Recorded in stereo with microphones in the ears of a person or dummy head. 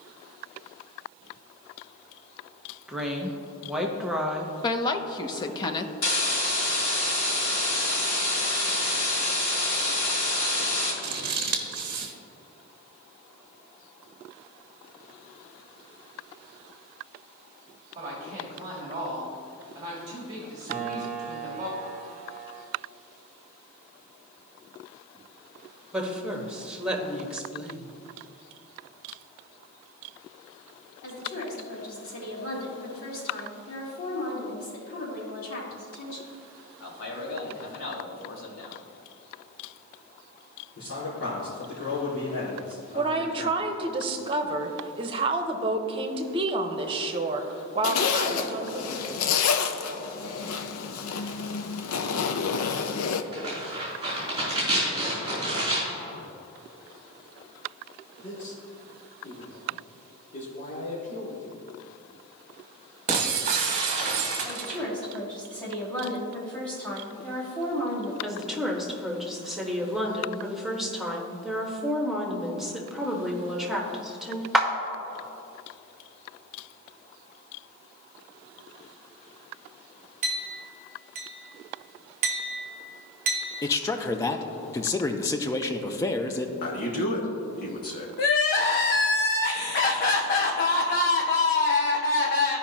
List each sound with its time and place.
2.9 s a woman speaking: 10° right (ahead or behind), 0.7 m
4.6 s a woman speaking: 30° left (ahead or behind), 0.6 m
6.0 s a hiss: 85° left, 3 m
11.0 s scissors: 60° right (ahead or behind), 1.0 m
17.9 s a woman speaking: 30° right (ahead or behind), 2 m
20.7 s a piano: 30° right (ahead or behind), 0.9 m
25.9 s a woman speaking: centre (ahead or behind), 1.3 m
31.0 s a woman speaking: 85° left, 3 m
36.8 s a man speaking: 75° left (ahead or behind), 2.5 m
40.8 s a man speaking: 65° left (ahead or behind), 3 m
43.0 s a woman speaking: 25° right (ahead or behind), 0.9 m
47.8 s a zipper: 85° left, 0.6 m
53.3 s tearing paper: 35° right (ahead or behind), 3 m
58.2 s a man speaking: 35° left (ahead or behind), 2.5 m
63.1 s breaking glass: 35° right (ahead or behind), 1.0 m
64.4 s a woman speaking: centre (ahead or behind), 3 m
68.2 s a woman speaking: 5° left (ahead or behind), 1.2 m
74.5 s a clap: 10° right (ahead or behind), 1.1 m
80.2 s a clink: 40° right (ahead or behind), 0.8 m
83.6 s a man speaking: 20° left (ahead or behind), 0.6 m
86.6 s a man speaking: 45° left (ahead or behind), 1.6 m
88.2 s crying: 45° left (ahead or behind), 0.8 m